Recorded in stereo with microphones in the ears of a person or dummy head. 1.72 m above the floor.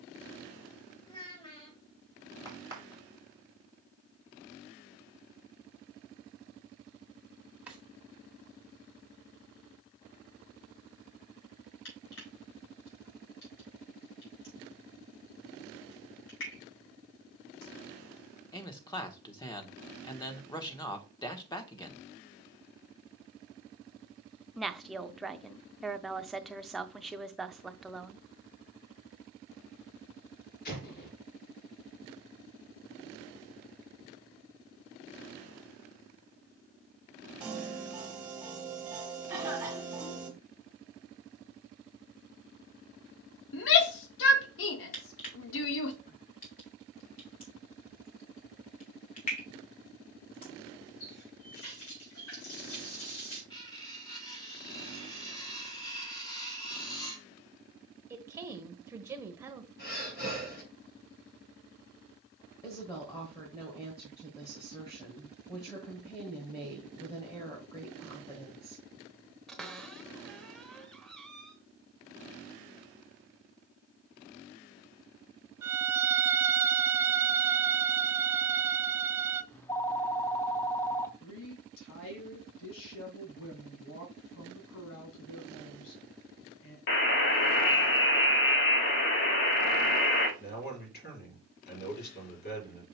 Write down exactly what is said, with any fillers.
Amos clasped his hand, and then, rushing off, dashed back again. Nasty old dragon, Arabella said to herself when she was thus left alone. Mister Penis, do you... It came through Jimmy Pendleton. Isabel offered no answer to this assertion, which her companion made with an air of great confidence. Three tired, disheveled women walked from the corral to their homes. Now, when returning, I noticed on the bed in the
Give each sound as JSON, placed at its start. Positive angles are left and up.
{"t": 1.1, "sound": "a child speaking", "side_deg": 20, "distance_m": 3.0}
{"t": 2.5, "sound": "a crack", "side_deg": 20, "distance_m": 4.0}
{"t": 7.7, "sound": "a drawer", "side_deg": -10, "distance_m": 1.7}
{"t": 11.8, "sound": "crushing", "side_deg": 65, "distance_m": 4.0}
{"t": 18.5, "sound": "a man speaking", "side_deg": 15, "distance_m": 1.2}
{"t": 24.6, "sound": "a woman speaking", "side_deg": 0, "distance_m": 0.5}
{"t": 30.6, "sound": "an explosion", "side_deg": 50, "distance_m": 5.0}
{"t": 37.4, "sound": "a piano", "side_deg": -10, "distance_m": 1.8}
{"t": 39.3, "sound": "a cough", "side_deg": -15, "distance_m": 2.0}
{"t": 43.5, "sound": "a shout", "side_deg": 60, "distance_m": 0.9}
{"t": 44.9, "sound": "crushing", "side_deg": 40, "distance_m": 2.0}
{"t": 51.0, "sound": "a running tap", "side_deg": 75, "distance_m": 4.0}
{"t": 53.5, "sound": "cutlery clinking", "side_deg": 20, "distance_m": 2.0}
{"t": 58.1, "sound": "a woman speaking", "side_deg": -20, "distance_m": 1.1}
{"t": 59.8, "sound": "breathing", "side_deg": 50, "distance_m": 4.5}
{"t": 62.6, "sound": "a woman speaking", "side_deg": 20, "distance_m": 1.7}
{"t": 69.5, "sound": "a cupboard door", "side_deg": 0, "distance_m": 0.9}
{"t": 75.6, "sound": "a violin", "side_deg": -20, "distance_m": 0.7}
{"t": 79.5, "sound": "a phone ringing", "side_deg": 10, "distance_m": 0.7}
{"t": 81.2, "sound": "a woman speaking", "side_deg": 70, "distance_m": 2.5}
{"t": 86.9, "sound": "a buzzer", "side_deg": 45, "distance_m": 1.3}
{"t": 90.4, "sound": "a man speaking", "side_deg": 50, "distance_m": 5.0}